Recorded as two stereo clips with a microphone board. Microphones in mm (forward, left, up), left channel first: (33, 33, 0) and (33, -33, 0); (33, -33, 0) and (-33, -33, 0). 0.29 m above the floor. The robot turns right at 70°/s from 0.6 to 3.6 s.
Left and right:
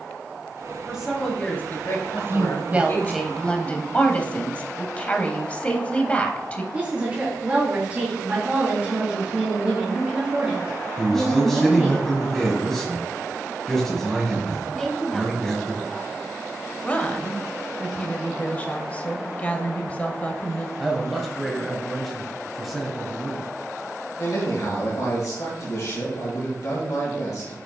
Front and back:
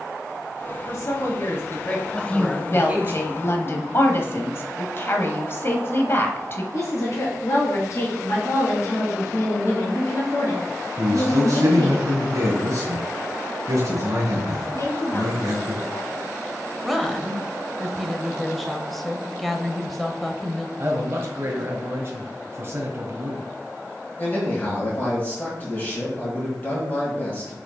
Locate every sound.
0.9 s a woman speaking: 15° right, 1.6 m; by 3.2 s 145° left, 1.6 m
2.2 s a woman speaking: 70° right, 1.2 m; by 6.6 s 30° left, 1.2 m
6.7 s a woman speaking: 25° right, 2.5 m
11.0 s a man speaking: 175° left, 1.5 m
14.7 s a woman speaking: 5° left, 1.9 m
16.8 s a woman speaking: 85° left, 0.9 m
20.8 s a man speaking: straight behind, 1.5 m
24.2 s a man speaking: 60° left, 4 m